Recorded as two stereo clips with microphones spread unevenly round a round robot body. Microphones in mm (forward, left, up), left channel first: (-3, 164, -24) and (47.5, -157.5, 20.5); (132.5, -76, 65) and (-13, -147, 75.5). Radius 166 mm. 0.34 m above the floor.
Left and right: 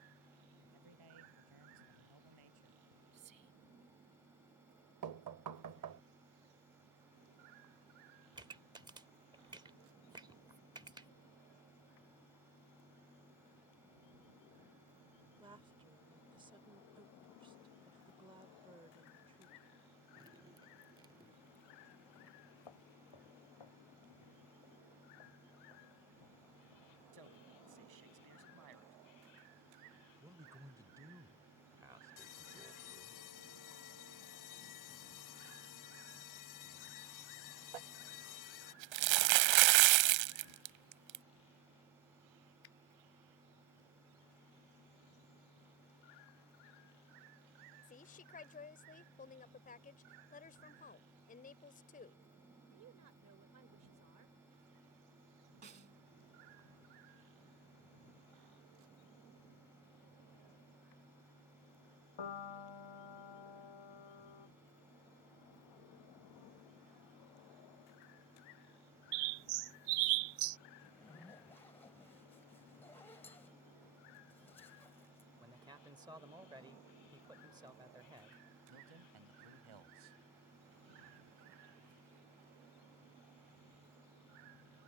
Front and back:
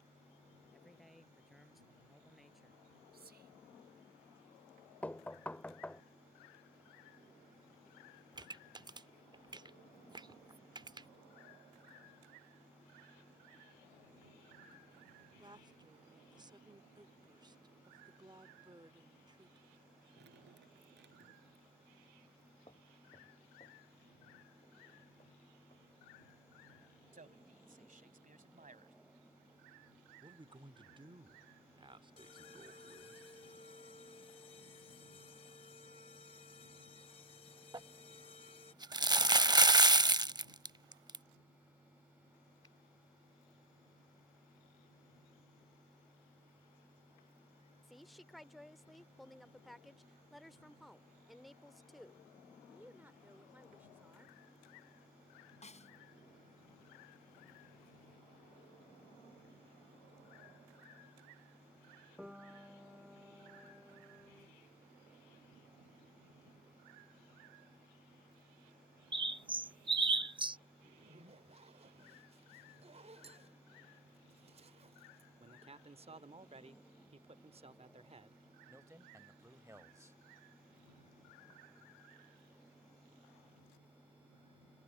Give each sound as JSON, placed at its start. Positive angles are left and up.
{"t": 0.7, "sound": "a man speaking", "azimuth_deg": -65}
{"t": 3.1, "sound": "whispering", "azimuth_deg": -140}
{"t": 5.0, "sound": "knocking", "azimuth_deg": -55}
{"t": 8.3, "sound": "a pop", "azimuth_deg": -160}
{"t": 15.4, "sound": "a woman speaking", "azimuth_deg": -155}
{"t": 20.2, "sound": "dripping", "azimuth_deg": -160}
{"t": 22.7, "sound": "footsteps", "azimuth_deg": 100}
{"t": 27.1, "sound": "a man speaking", "azimuth_deg": -120}
{"t": 30.2, "sound": "a man speaking", "azimuth_deg": -170}
{"t": 32.2, "sound": "an alarm", "azimuth_deg": 85}
{"t": 37.7, "sound": "crumpling", "azimuth_deg": -85}
{"t": 42.6, "sound": "a finger snap", "azimuth_deg": 100}
{"t": 47.8, "sound": "a woman speaking", "azimuth_deg": 110}
{"t": 52.7, "sound": "a woman speaking", "azimuth_deg": -75}
{"t": 55.6, "sound": "a snare drum", "azimuth_deg": -20}
{"t": 62.2, "sound": "a piano", "azimuth_deg": 120}
{"t": 69.1, "sound": "a bird", "azimuth_deg": -90}
{"t": 70.8, "sound": "a zipper", "azimuth_deg": 170}
{"t": 75.4, "sound": "a man speaking", "azimuth_deg": -160}
{"t": 78.7, "sound": "a man speaking", "azimuth_deg": -80}